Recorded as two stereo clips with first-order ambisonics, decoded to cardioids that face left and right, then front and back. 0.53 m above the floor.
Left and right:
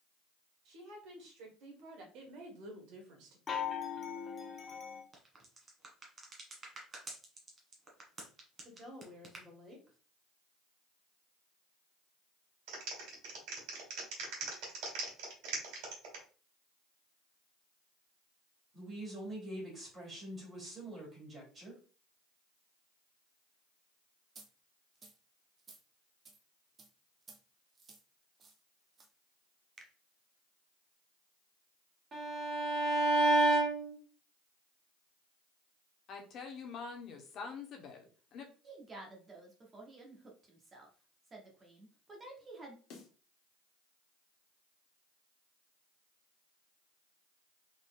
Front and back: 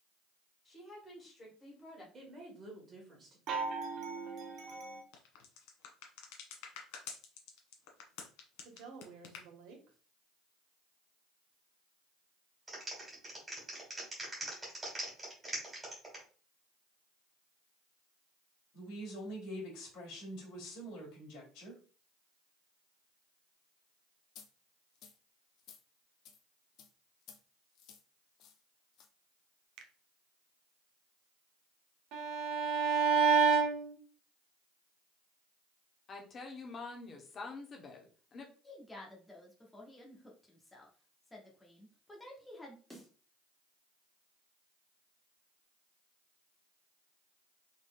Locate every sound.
0.7 s a woman speaking: 75° right, 2 m
2.1 s a woman speaking: 110° right, 1.6 m
3.5 s a chime: 150° left, 0.7 m
5.1 s a crack: 20° right, 1.2 m
8.6 s a woman speaking: 155° right, 1.6 m
12.7 s a clap: 100° right, 2.5 m
18.7 s a woman speaking: 25° right, 2.5 m
24.4 s a dropped coin: 25° right, 0.8 m
29.8 s a finger snap: 155° right, 0.7 m
32.1 s a violin: 155° right, 1.6 m
36.1 s a woman speaking: 55° left, 1.0 m
38.6 s a woman speaking: 65° right, 0.9 m
42.9 s a snare drum: 90° left, 1.6 m